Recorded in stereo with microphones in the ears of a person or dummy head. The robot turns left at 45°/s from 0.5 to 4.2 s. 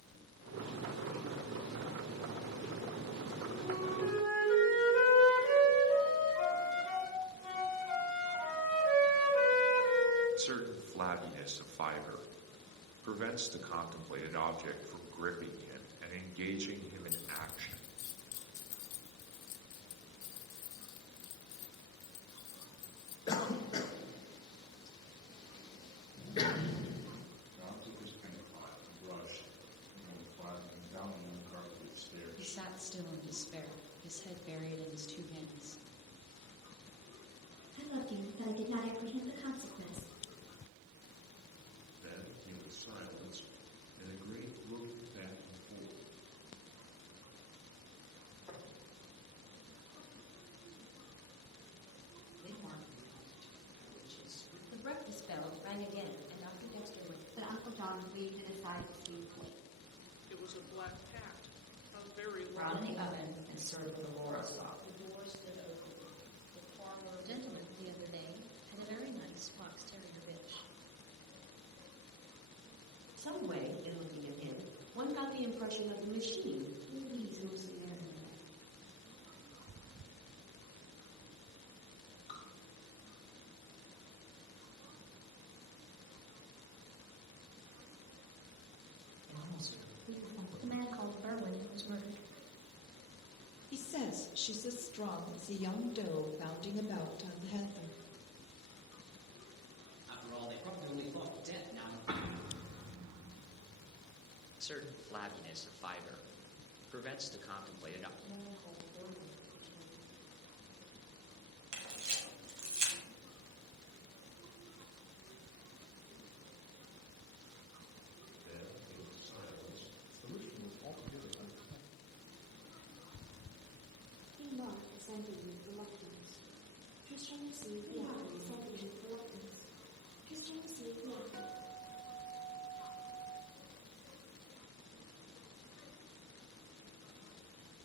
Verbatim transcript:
Certain flabbiness of fiber prevents the contemplated object from gripping him and engaging him in action. He sat still in despair, his head buried in his two hands. I loved you, but I did not apprehend the consequence. Then he was silenced, and a great look back and forth. They marked me witches. The breakfast bell rang again, and Doctor Dexter went. But Uncle John waved it aside to see point. It was a black cat, a very long. Brown in the oven, and served with a laurel sauce. The door stood open. The farmer, gentleman, the other day, had a very nice fox terrier bitch. Some way, in looking at him, one got the impression of the machine. He's mostly there. The man called Berwin was murdered. He says she's as strong as a young doe bounding about on the heather. After all, they probably only thought death now. Certain flabbiness of fiber prevents the contemplated object.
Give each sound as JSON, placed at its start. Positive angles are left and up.
{"t": 3.5, "sound": "a flute", "azimuth_deg": 35, "distance_m": 2.5}
{"t": 10.3, "sound": "a man speaking", "side_deg": -65, "distance_m": 0.6}
{"t": 17.1, "sound": "keys jangling", "side_deg": 50, "distance_m": 0.6}
{"t": 23.3, "sound": "a cough", "side_deg": 30, "distance_m": 0.7}
{"t": 27.6, "sound": "a man speaking", "side_deg": -15, "distance_m": 1.1}
{"t": 32.4, "sound": "a woman speaking", "side_deg": 5, "distance_m": 1.1}
{"t": 37.8, "sound": "a woman speaking", "side_deg": -40, "distance_m": 1.7}
{"t": 42.0, "sound": "a man speaking", "side_deg": -75, "distance_m": 1.0}
{"t": 48.5, "sound": "tapping", "side_deg": -10, "distance_m": 2.5}
{"t": 52.4, "sound": "a man speaking", "side_deg": 10, "distance_m": 2.0}
{"t": 54.7, "sound": "a woman speaking", "side_deg": 75, "distance_m": 1.1}
{"t": 57.4, "sound": "a woman speaking", "side_deg": -25, "distance_m": 1.1}
{"t": 60.3, "sound": "a woman speaking", "side_deg": 55, "distance_m": 0.6}
{"t": 62.6, "sound": "a woman speaking", "side_deg": -50, "distance_m": 1.4}
{"t": 64.8, "sound": "a woman speaking", "side_deg": 10, "distance_m": 2.0}
{"t": 67.2, "sound": "a woman speaking", "side_deg": -50, "distance_m": 0.7}
{"t": 73.2, "sound": "a woman speaking", "side_deg": -80, "distance_m": 1.3}
{"t": 76.9, "sound": "a woman speaking", "side_deg": -25, "distance_m": 3.0}
{"t": 82.3, "sound": "dripping", "side_deg": 45, "distance_m": 1.6}
{"t": 89.3, "sound": "a man speaking", "side_deg": -75, "distance_m": 1.5}
{"t": 90.6, "sound": "a woman speaking", "side_deg": -60, "distance_m": 0.8}
{"t": 93.7, "sound": "a woman speaking", "side_deg": 35, "distance_m": 0.5}
{"t": 100.1, "sound": "a man speaking", "side_deg": -55, "distance_m": 1.3}
{"t": 102.1, "sound": "an explosion", "side_deg": -25, "distance_m": 0.8}
{"t": 104.6, "sound": "a man speaking", "side_deg": 10, "distance_m": 0.6}
{"t": 108.2, "sound": "a woman speaking", "side_deg": -10, "distance_m": 2.0}
{"t": 111.7, "sound": "a camera shutter", "side_deg": -65, "distance_m": 1.6}
{"t": 118.4, "sound": "a man speaking", "side_deg": -65, "distance_m": 3.0}
{"t": 120.1, "sound": "a man speaking", "side_deg": 35, "distance_m": 0.7}
{"t": 124.4, "sound": "a woman speaking", "side_deg": -30, "distance_m": 0.7}
{"t": 127.9, "sound": "a woman speaking", "side_deg": -85, "distance_m": 2.5}
{"t": 131.3, "sound": "a guitar", "side_deg": -75, "distance_m": 1.6}